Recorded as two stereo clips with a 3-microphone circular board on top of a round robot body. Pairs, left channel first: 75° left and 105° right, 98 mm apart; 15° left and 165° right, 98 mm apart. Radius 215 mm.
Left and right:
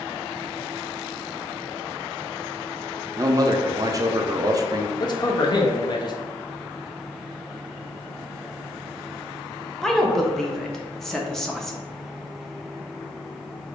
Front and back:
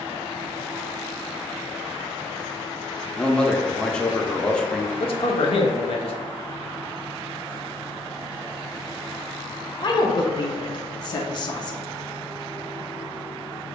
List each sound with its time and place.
3.2 s a man speaking: 60° right, 0.7 m
5.0 s a man speaking: 30° left, 0.8 m
9.8 s a woman speaking: 10° right, 0.8 m